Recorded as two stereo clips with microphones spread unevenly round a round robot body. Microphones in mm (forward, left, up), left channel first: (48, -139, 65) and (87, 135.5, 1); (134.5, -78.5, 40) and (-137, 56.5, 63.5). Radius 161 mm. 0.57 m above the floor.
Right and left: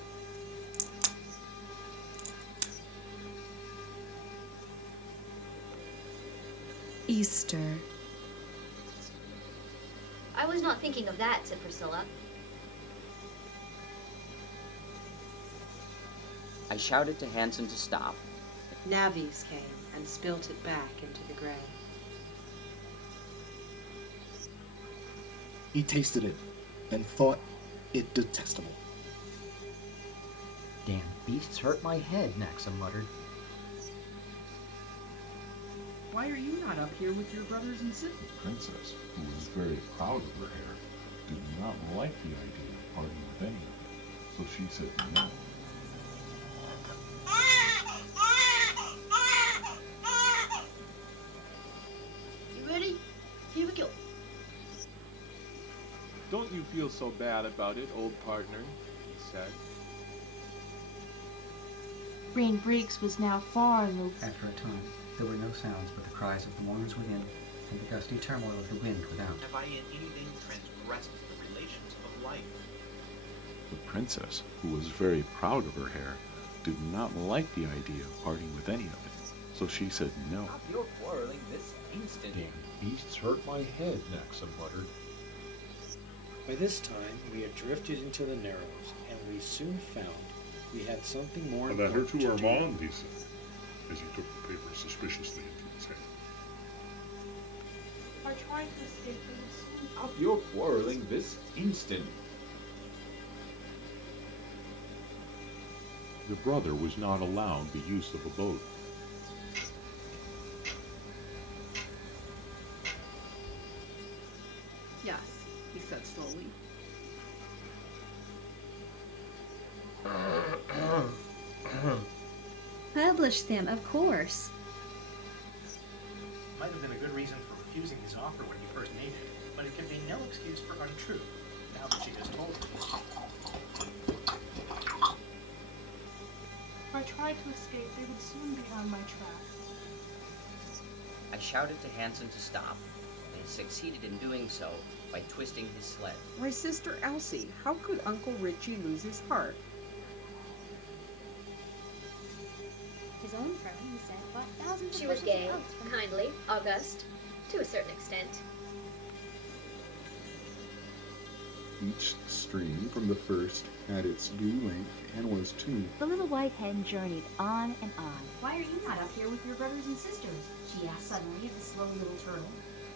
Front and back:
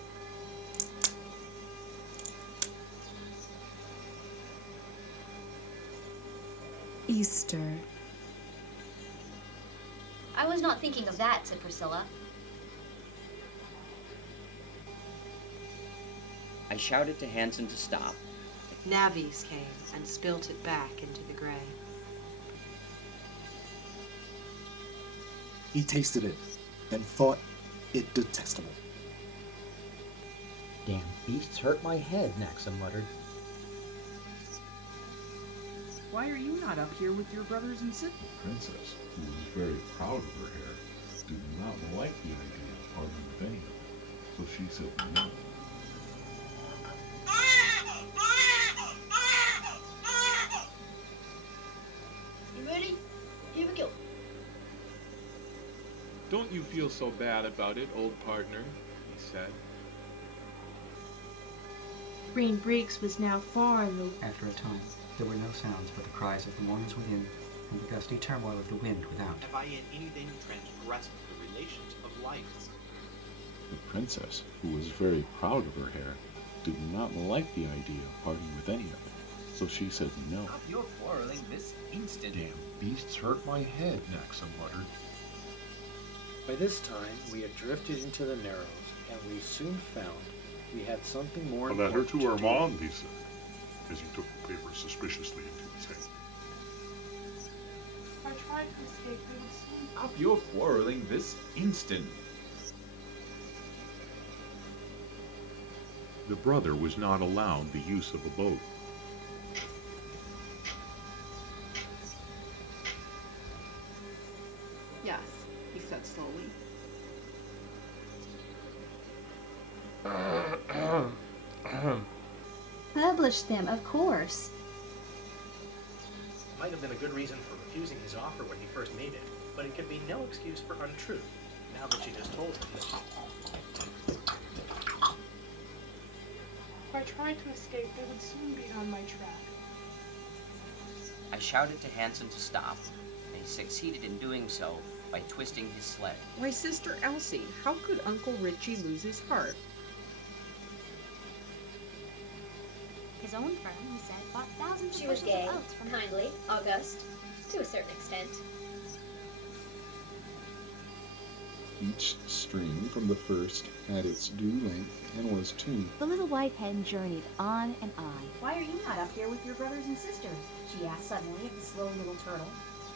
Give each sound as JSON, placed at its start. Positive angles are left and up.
{"t": 0.7, "sound": "a crack", "azimuth_deg": 105, "distance_m": 1.2}
{"t": 7.1, "sound": "a woman speaking", "azimuth_deg": 30, "distance_m": 0.6}
{"t": 10.3, "sound": "a woman speaking", "azimuth_deg": 120, "distance_m": 1.9}
{"t": 16.7, "sound": "a man speaking", "azimuth_deg": -10, "distance_m": 0.8}
{"t": 18.9, "sound": "a woman speaking", "azimuth_deg": 115, "distance_m": 1.3}
{"t": 25.7, "sound": "a man speaking", "azimuth_deg": 75, "distance_m": 1.0}
{"t": 30.9, "sound": "a man speaking", "azimuth_deg": -70, "distance_m": 0.9}
{"t": 36.1, "sound": "a woman speaking", "azimuth_deg": 105, "distance_m": 1.1}
{"t": 38.2, "sound": "a man speaking", "azimuth_deg": 35, "distance_m": 3.0}
{"t": 45.0, "sound": "dishes clattering", "azimuth_deg": 15, "distance_m": 2.5}
{"t": 47.3, "sound": "a baby crying", "azimuth_deg": 90, "distance_m": 4.0}
{"t": 52.5, "sound": "a child speaking", "azimuth_deg": 40, "distance_m": 1.9}
{"t": 56.3, "sound": "a man speaking", "azimuth_deg": 115, "distance_m": 0.8}
{"t": 62.4, "sound": "a woman speaking", "azimuth_deg": -15, "distance_m": 1.3}
{"t": 64.2, "sound": "a man speaking", "azimuth_deg": 120, "distance_m": 3.0}
{"t": 69.4, "sound": "a man speaking", "azimuth_deg": 85, "distance_m": 2.0}
{"t": 73.7, "sound": "a man speaking", "azimuth_deg": 20, "distance_m": 0.8}
{"t": 80.5, "sound": "a man speaking", "azimuth_deg": 140, "distance_m": 1.1}
{"t": 82.3, "sound": "a man speaking", "azimuth_deg": 130, "distance_m": 1.4}
{"t": 86.5, "sound": "a man speaking", "azimuth_deg": 50, "distance_m": 1.2}
{"t": 91.7, "sound": "a man speaking", "azimuth_deg": 60, "distance_m": 1.5}
{"t": 98.2, "sound": "a woman speaking", "azimuth_deg": 110, "distance_m": 4.5}
{"t": 100.0, "sound": "a man speaking", "azimuth_deg": 130, "distance_m": 1.1}
{"t": 106.3, "sound": "a man speaking", "azimuth_deg": 120, "distance_m": 0.7}
{"t": 109.4, "sound": "ticking", "azimuth_deg": 85, "distance_m": 6.0}
{"t": 115.0, "sound": "a woman speaking", "azimuth_deg": 90, "distance_m": 1.6}
{"t": 120.0, "sound": "a cough", "azimuth_deg": -115, "distance_m": 1.0}
{"t": 123.0, "sound": "a woman speaking", "azimuth_deg": 45, "distance_m": 1.0}
{"t": 126.5, "sound": "a man speaking", "azimuth_deg": 60, "distance_m": 3.0}
{"t": 131.9, "sound": "chewing", "azimuth_deg": 80, "distance_m": 5.5}
{"t": 136.9, "sound": "a woman speaking", "azimuth_deg": 90, "distance_m": 3.0}
{"t": 141.3, "sound": "a man speaking", "azimuth_deg": 135, "distance_m": 1.3}
{"t": 146.4, "sound": "a woman speaking", "azimuth_deg": 115, "distance_m": 1.0}
{"t": 153.2, "sound": "a woman speaking", "azimuth_deg": 125, "distance_m": 1.0}
{"t": 154.9, "sound": "a woman speaking", "azimuth_deg": 40, "distance_m": 2.5}
{"t": 161.8, "sound": "a man speaking", "azimuth_deg": 105, "distance_m": 1.1}
{"t": 166.0, "sound": "a woman speaking", "azimuth_deg": 75, "distance_m": 0.6}
{"t": 168.4, "sound": "a woman speaking", "azimuth_deg": 70, "distance_m": 2.0}